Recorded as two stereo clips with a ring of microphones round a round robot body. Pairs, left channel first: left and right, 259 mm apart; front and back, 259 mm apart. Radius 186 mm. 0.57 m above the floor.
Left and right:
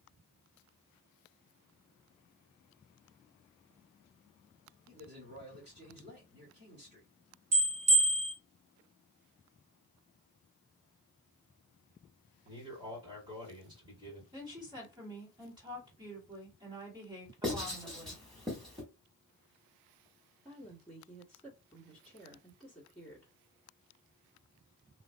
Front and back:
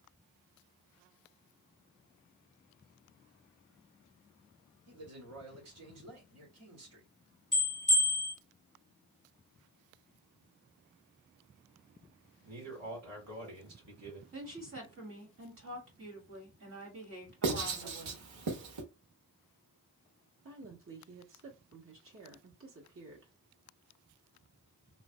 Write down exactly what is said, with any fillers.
He lives in Royal Exchange Lane near King Street. Neither ought our guardians to be given. Then she sent for me and talked beautifully, and I behaved abominably. Violently he had slipped from his chair and disappeared.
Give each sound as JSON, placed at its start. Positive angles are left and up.
{"t": 4.9, "sound": "a man speaking", "azimuth_deg": -160, "distance_m": 1.5}
{"t": 7.5, "sound": "a bell", "azimuth_deg": -100, "distance_m": 1.6}
{"t": 12.4, "sound": "a man speaking", "azimuth_deg": -165, "distance_m": 1.9}
{"t": 14.3, "sound": "a woman speaking", "azimuth_deg": -165, "distance_m": 1.9}
{"t": 17.4, "sound": "writing", "azimuth_deg": -165, "distance_m": 0.8}
{"t": 20.4, "sound": "a woman speaking", "azimuth_deg": 180, "distance_m": 1.2}